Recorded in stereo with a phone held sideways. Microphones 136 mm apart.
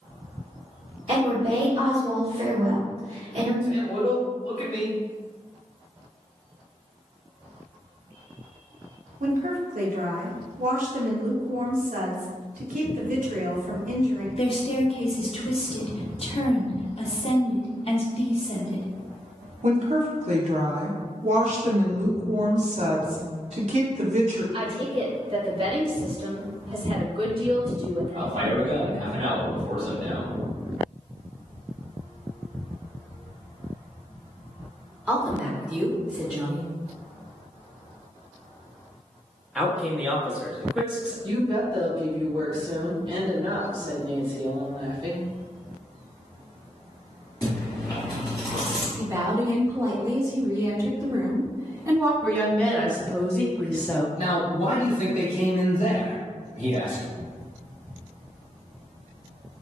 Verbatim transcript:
and would bade Oswald farewell. And Sam Woodall, look at me. When perfectly dry, wash them in lukewarm suds to keep the vitriol from injuring. Their staircase is twisted, turned, ascended, and descended. When perfectly dry, wash them in lukewarm suds to keep the vitriol. I take it that the bedding system has had a good deal to do with it. I'll fire a gun half an hour before sundown. I'll come back with you, said Johnny. Out came the officers. Quick, you bet they'll give you work soon, and enough, said Nancy Ellen, laughing. He bowed again politely as he re-entered the room, and walked. We're young men, I suppose, equally so. Now, why do you think they came in there? He asked.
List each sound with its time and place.
1.1 s a woman speaking: 45° right (ahead or behind), 1.4 m
3.6 s a man speaking: 45° left (ahead or behind), 1.8 m
9.2 s a woman speaking: 75° right (ahead or behind), 0.7 m
14.4 s a woman speaking: 50° left (ahead or behind), 0.7 m
19.6 s a woman speaking: 60° right (ahead or behind), 0.7 m
24.5 s a woman speaking: 40° right (ahead or behind), 0.9 m
28.1 s a man speaking: 80° right, 1.8 m
35.1 s a woman speaking: 10° right (ahead or behind), 0.8 m
39.5 s a man speaking: 10° right (ahead or behind), 0.6 m
41.2 s a woman speaking: 35° right (ahead or behind), 1.0 m
47.4 s chewing: 25° left (ahead or behind), 1.3 m
49.0 s a woman speaking: 25° right (ahead or behind), 0.8 m
52.2 s a woman speaking: 10° left (ahead or behind), 0.7 m
54.2 s a man speaking: 65° left (ahead or behind), 1.3 m